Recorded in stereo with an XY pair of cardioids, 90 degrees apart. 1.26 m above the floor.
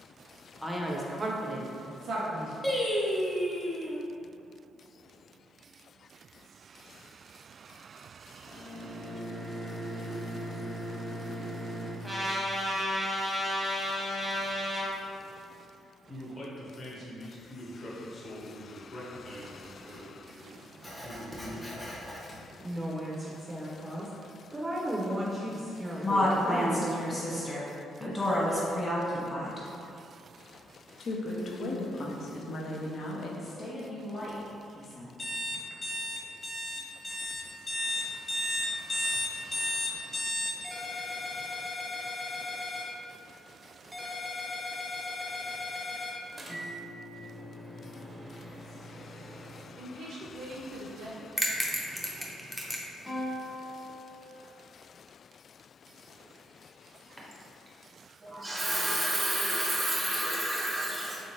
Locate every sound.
0.6 s a man speaking: straight ahead, 0.7 m; by 2.5 s 75° right, 1.1 m
2.6 s singing: 10° left, 0.7 m
8.5 s a microwave: 45° left, 0.9 m
12.0 s a trumpet: 5° right, 0.8 m
16.1 s a man speaking: 40° left, 1.2 m
20.8 s writing: 15° left, 0.7 m
22.6 s a woman speaking: 25° right, 0.6 m
26.0 s a woman speaking: 30° left, 1.4 m
31.0 s a woman speaking: 60° left, 0.6 m
33.4 s a woman speaking: 40° left, 0.7 m
35.2 s an alarm clock: 35° left, 1.3 m
40.6 s a ringtone: 10° right, 0.7 m
46.3 s a microwave: 15° right, 0.7 m
49.8 s a woman speaking: 65° right, 0.6 m
51.4 s a bell: 5° right, 0.6 m
53.1 s a guitar: 10° left, 1.0 m
57.2 s a running tap: 25° right, 0.7 m